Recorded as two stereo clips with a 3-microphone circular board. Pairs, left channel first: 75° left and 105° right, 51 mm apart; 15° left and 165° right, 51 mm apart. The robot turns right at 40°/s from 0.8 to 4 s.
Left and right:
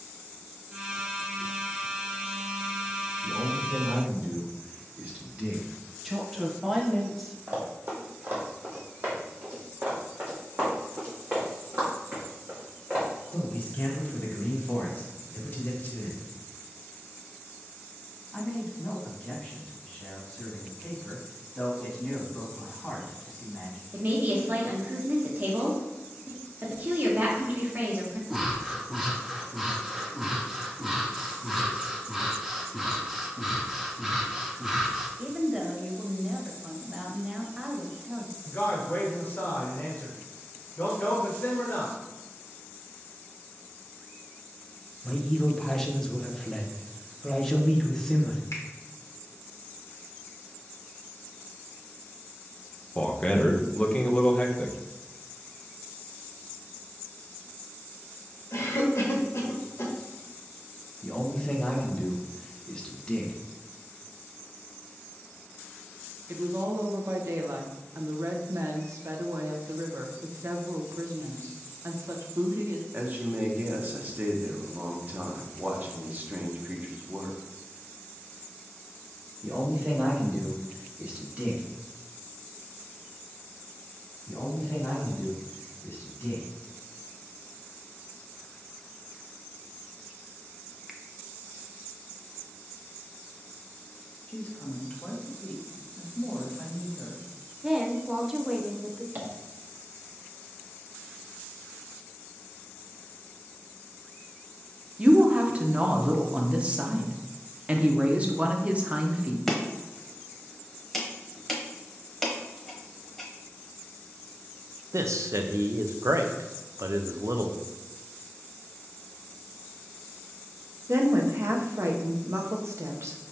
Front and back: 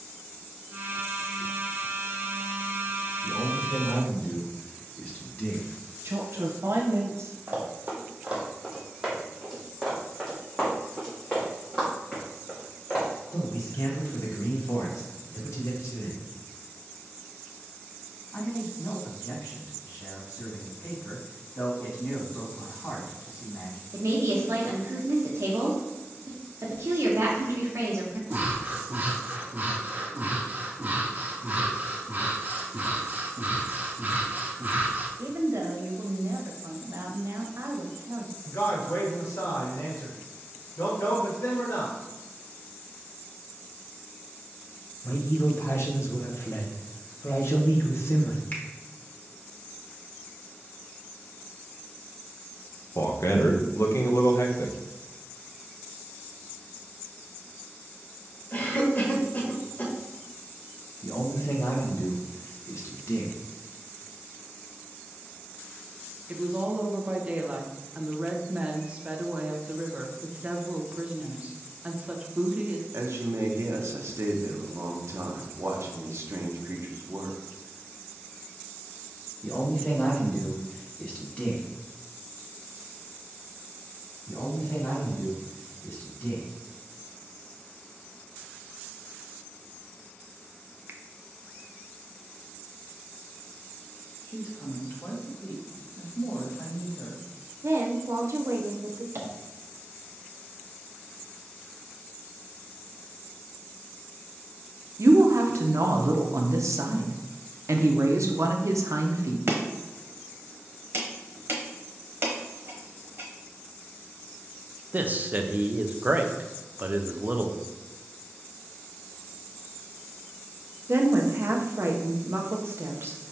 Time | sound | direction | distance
3.2 | a man speaking | 75° right | 1.9 m
6.0 | a woman speaking | 165° left | 0.9 m
7.5 | running footsteps | 135° right | 1.9 m
13.3 | a man speaking | 20° left | 1.4 m
18.3 | a man speaking | 5° right | 2 m
23.9 | a woman speaking | 155° right | 0.9 m
28.3 | breathing | 175° left | 0.8 m
35.2 | a woman speaking | 175° left | 1.0 m
38.5 | a man speaking | 25° left | 1.5 m
45.0 | a man speaking | 10° right | 1.0 m
48.5 | a finger snap | 65° left | 1.1 m
53.0 | a man speaking | 5° left | 0.7 m
58.5 | a cough | 65° left | 1.3 m
61.0 | a man speaking | straight ahead | 1.1 m
66.3 | a woman speaking | 100° right | 0.8 m
72.9 | a man speaking | 155° right | 0.8 m
79.4 | a man speaking | 50° right | 1.7 m
84.3 | a man speaking | 45° left | 1.7 m
90.9 | a finger snap | 175° left | 0.5 m
94.3 | a woman speaking | 10° left | 1.3 m
97.6 | a woman speaking | 170° left | 0.8 m
99.2 | tapping | 150° right | 0.9 m
105.0 | a woman speaking | 170° right | 0.7 m
109.5 | chopping | 160° left | 0.9 m
114.9 | a man speaking | 110° right | 0.5 m
120.9 | a woman speaking | 130° right | 0.7 m